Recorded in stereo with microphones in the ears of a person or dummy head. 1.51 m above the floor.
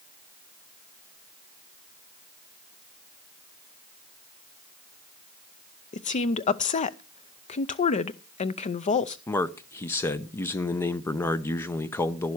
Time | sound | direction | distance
5.9 | a woman speaking | 35° left (ahead or behind) | 0.6 m
9.3 | a man speaking | 15° left (ahead or behind) | 0.6 m